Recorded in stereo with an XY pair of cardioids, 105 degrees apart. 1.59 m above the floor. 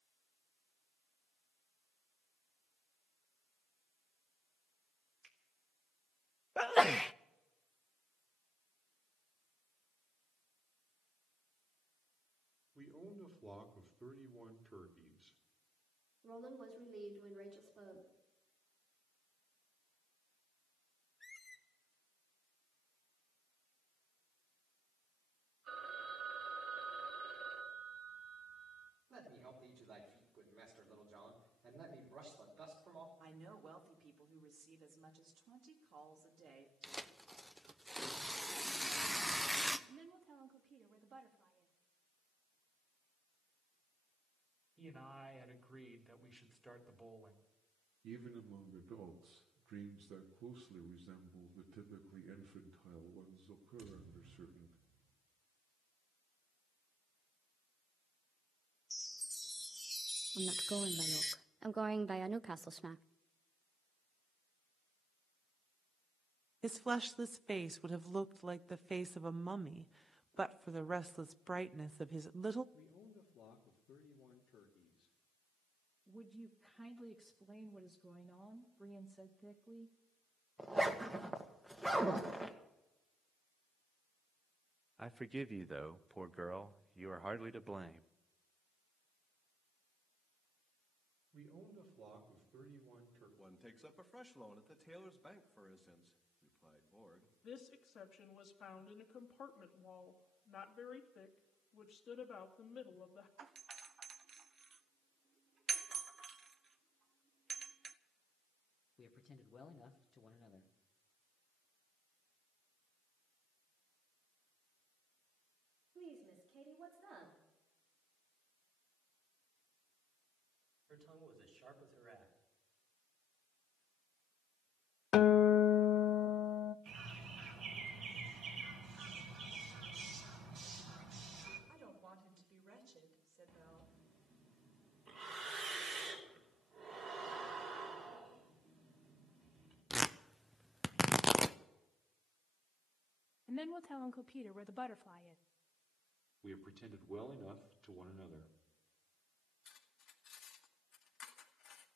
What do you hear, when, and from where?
5.2 s a finger snap: 40° right, 3.5 m
6.6 s a sneeze: 5° left, 0.7 m
12.8 s a man speaking: 15° right, 3 m
16.2 s a woman speaking: 40° right, 4 m
21.2 s a squeak: 15° left, 1.8 m
25.7 s a phone ringing: 55° right, 5 m
29.1 s a man speaking: 55° right, 5.5 m
33.2 s a woman speaking: 55° right, 3.5 m
36.8 s tearing paper: 15° right, 1.1 m
39.9 s a woman speaking: 50° right, 3 m
44.8 s a man speaking: 20° right, 3 m
48.0 s a man speaking: 70° right, 1.7 m
53.8 s a thud: 55° right, 7.5 m
58.9 s a chime: straight ahead, 0.5 m
60.4 s a woman speaking: 30° right, 0.5 m
66.6 s a woman speaking: 25° right, 0.7 m
72.7 s a man speaking: 65° left, 2.5 m
76.1 s a woman speaking: 15° right, 2.5 m
80.6 s a zipper: 15° right, 2 m
85.0 s a man speaking: 20° right, 0.8 m
91.3 s a man speaking: 65° right, 5.5 m
93.4 s a man speaking: straight ahead, 2 m
97.4 s a woman speaking: 55° left, 2.5 m
103.4 s a doorbell: 45° right, 1.0 m
109.0 s a man speaking: 35° left, 1.6 m
116.0 s a woman speaking: 60° right, 4 m
120.9 s a man speaking: 55° right, 5.5 m
125.1 s a guitar: 65° left, 0.8 m
126.8 s a bird: 65° right, 6.5 m
131.7 s a woman speaking: 55° right, 5.5 m
133.5 s breathing: 50° right, 5 m
139.9 s tearing paper: straight ahead, 0.6 m
143.5 s a woman speaking: 10° left, 0.7 m
146.4 s a man speaking: 30° right, 3 m
149.7 s cutlery clinking: 60° left, 2 m